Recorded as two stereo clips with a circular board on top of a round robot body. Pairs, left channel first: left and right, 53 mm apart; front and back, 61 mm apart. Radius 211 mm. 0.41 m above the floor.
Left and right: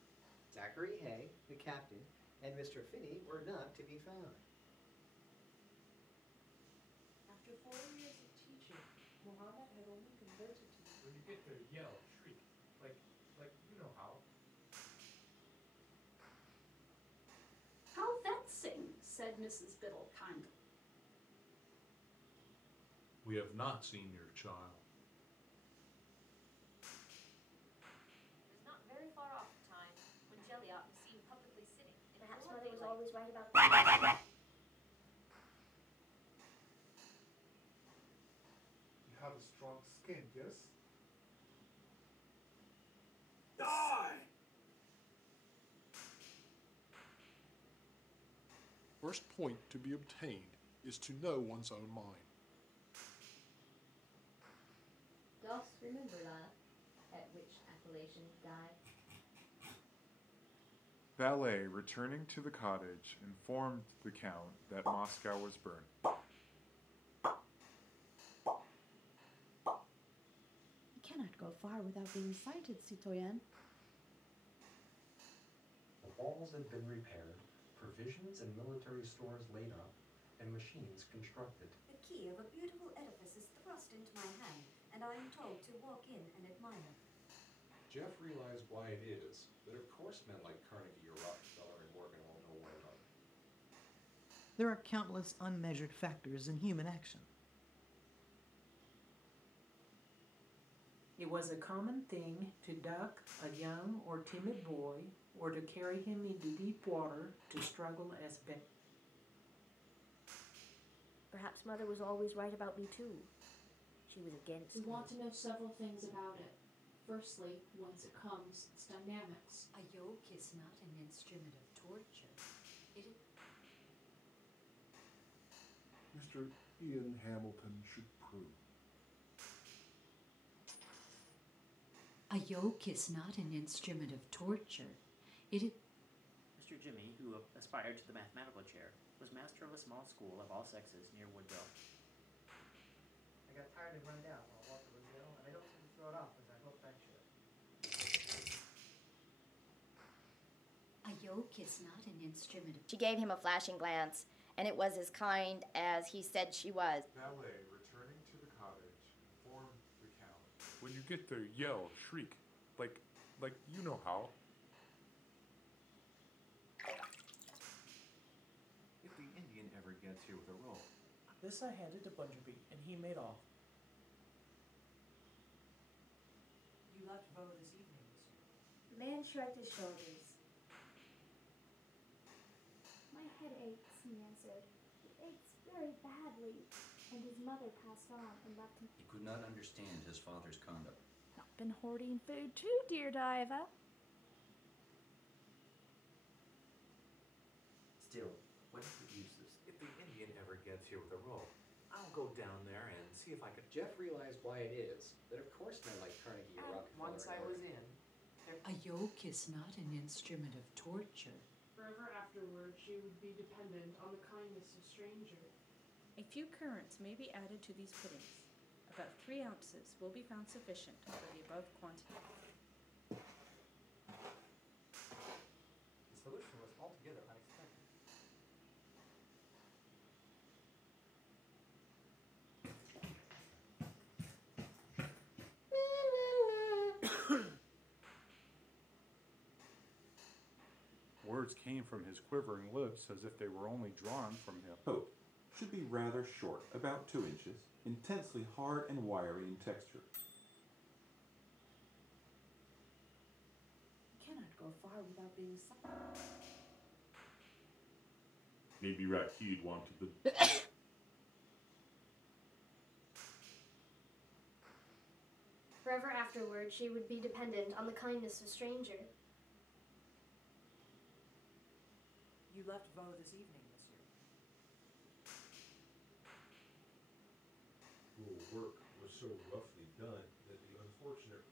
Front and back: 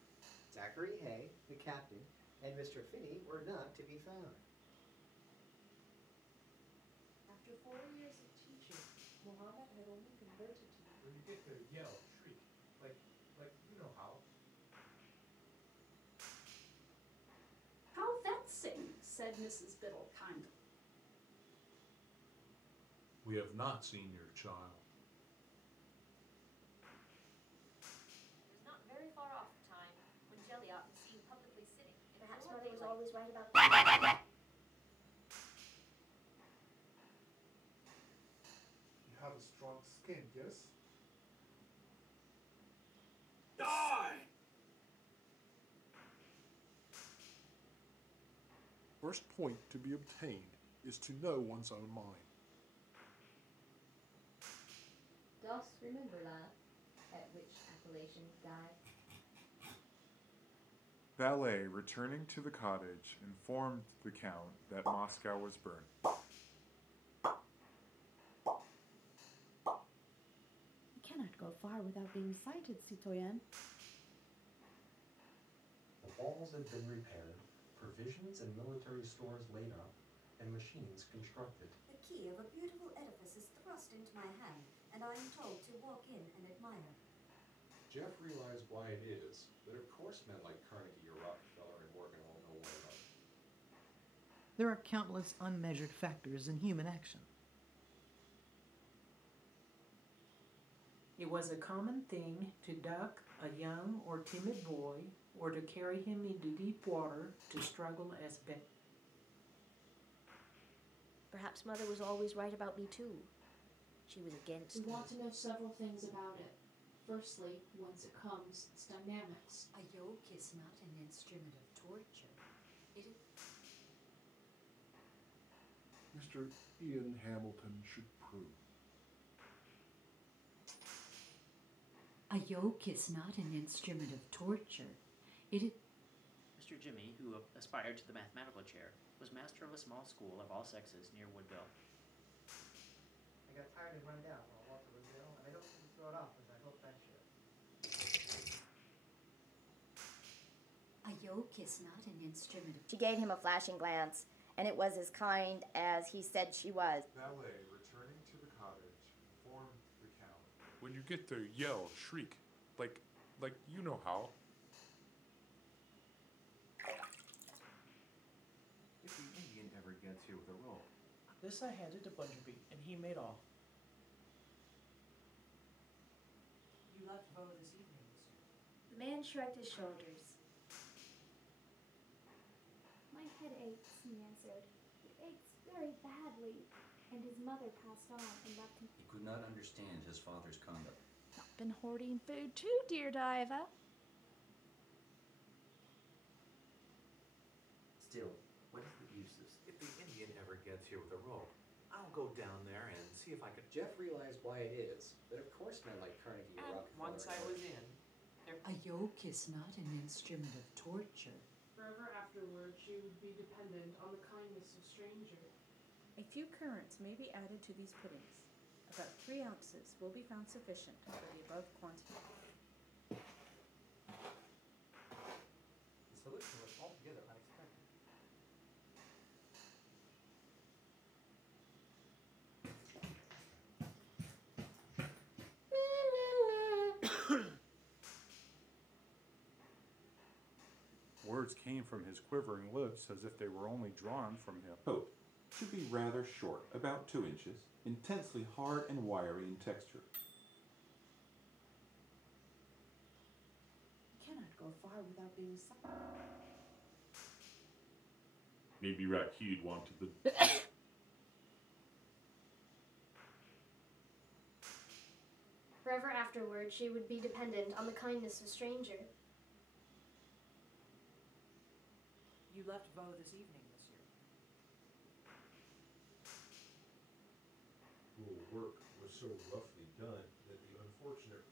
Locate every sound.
0.5 s a man speaking: 155° right, 2.5 m; by 4.5 s 160° left, 4 m
7.3 s a woman speaking: 170° left, 3.5 m
11.0 s a man speaking: 155° right, 6 m
17.9 s a woman speaking: 165° right, 5 m
23.2 s a man speaking: 155° left, 2 m
28.5 s a woman speaking: 130° right, 3.5 m
32.2 s a woman speaking: 155° left, 3.5 m
33.5 s a bird: 95° right, 0.8 m
39.1 s a man speaking: 170° left, 3.5 m
43.6 s a shout: 100° left, 2.5 m
49.0 s a man speaking: 175° left, 0.9 m
55.4 s a woman speaking: 145° right, 3 m
58.8 s a zipper: 130° right, 4 m
61.2 s a man speaking: 40° left, 0.9 m
64.8 s a pop: 145° right, 6.5 m
71.0 s a woman speaking: 35° right, 1.4 m
76.0 s a man speaking: 160° right, 6.5 m
81.9 s a woman speaking: 165° left, 4 m
87.9 s a man speaking: straight behind, 4.5 m
94.6 s a man speaking: 135° left, 0.8 m
101.2 s a woman speaking: 130° right, 2 m
107.6 s writing: 165° right, 6.5 m
111.3 s a woman speaking: 100° left, 1.1 m
114.7 s a woman speaking: 140° right, 6 m
119.7 s a woman speaking: 175° left, 4 m
126.1 s a man speaking: 120° left, 1.6 m
130.7 s a dropped coin: 150° right, 6.5 m
132.3 s a woman speaking: 165° right, 1.4 m
136.6 s a man speaking: 75° right, 1.7 m
143.5 s a man speaking: 155° right, 5.5 m
147.8 s crumpling: 5° right, 1.5 m
151.0 s a woman speaking: 155° left, 2 m
152.9 s a woman speaking: 170° right, 0.9 m
157.1 s a man speaking: 170° left, 3.5 m
160.8 s a man speaking: 95° left, 1.0 m
166.8 s a splash: 155° left, 1.1 m
169.0 s a man speaking: 20° right, 1.7 m
171.4 s a woman speaking: 70° right, 1.8 m
176.9 s a woman speaking: 140° right, 5 m
178.9 s a woman speaking: 90° left, 3 m
183.1 s a woman speaking: 120° left, 2.0 m
189.0 s a man speaking: straight behind, 3 m
191.4 s a woman speaking: 70° left, 0.8 m
198.0 s a man speaking: 165° right, 7 m
199.7 s a man speaking: 130° left, 3 m
203.7 s a man speaking: 155° left, 3 m
206.6 s a woman speaking: 90° left, 2.5 m
208.6 s a woman speaking: 175° left, 2.5 m
211.8 s a woman speaking: straight behind, 5.5 m
216.2 s a woman speaking: 170° left, 1.5 m
221.1 s footsteps: 15° right, 1.6 m; by 225.4 s 140° right, 1.9 m
226.1 s a man speaking: 175° right, 5.5 m
232.6 s running footsteps: 140° right, 2.5 m; by 235.5 s 150° left, 2.5 m
235.7 s singing: 125° left, 1.0 m
237.0 s a cough: 110° right, 1.0 m
241.2 s a man speaking: 135° right, 1.0 m
244.9 s a man speaking: 130° right, 1.4 m
250.1 s a microwave: 120° left, 2.5 m
254.1 s a woman speaking: 135° right, 3 m
255.8 s a piano: 170° left, 1.6 m
258.8 s a man speaking: 80° left, 1.8 m
260.2 s a sneeze: 150° right, 1.0 m
265.9 s a woman speaking: 135° right, 3 m
272.5 s a woman speaking: 125° left, 1.9 m
278.2 s a man speaking: 135° right, 4.5 m